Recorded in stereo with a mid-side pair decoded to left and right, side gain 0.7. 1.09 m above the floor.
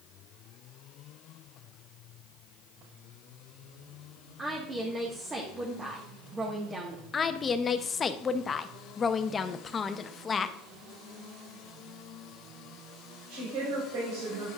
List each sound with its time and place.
4.4 s a woman speaking: 20° right, 1.9 m
7.1 s a woman speaking: 25° left, 0.9 m
13.3 s a woman speaking: 65° right, 5 m